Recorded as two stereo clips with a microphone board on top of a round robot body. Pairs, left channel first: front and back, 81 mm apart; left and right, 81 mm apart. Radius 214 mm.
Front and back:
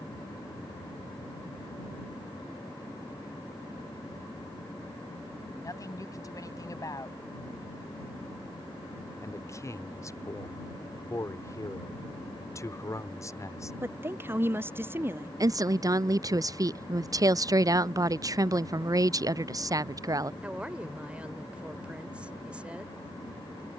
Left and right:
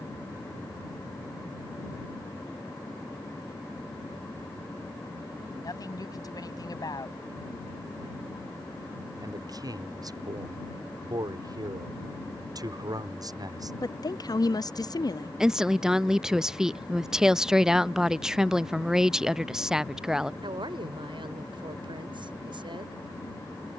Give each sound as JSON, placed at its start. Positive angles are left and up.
{"t": 5.6, "sound": "a woman speaking", "azimuth_deg": 50}
{"t": 9.2, "sound": "a man speaking", "azimuth_deg": -50}
{"t": 13.8, "sound": "a woman speaking", "azimuth_deg": 120}
{"t": 15.4, "sound": "a woman speaking", "azimuth_deg": -170}
{"t": 20.4, "sound": "a woman speaking", "azimuth_deg": -105}